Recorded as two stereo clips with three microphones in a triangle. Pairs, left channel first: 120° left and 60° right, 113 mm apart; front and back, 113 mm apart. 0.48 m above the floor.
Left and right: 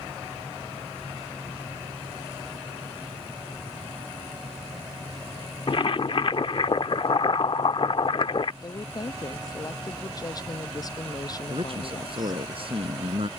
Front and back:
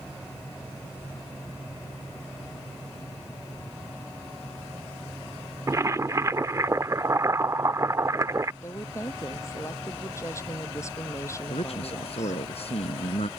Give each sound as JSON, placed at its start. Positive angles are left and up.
{"t": 5.7, "sound": "boiling", "azimuth_deg": 130}
{"t": 8.6, "sound": "a woman speaking", "azimuth_deg": 65}
{"t": 11.5, "sound": "a man speaking", "azimuth_deg": -25}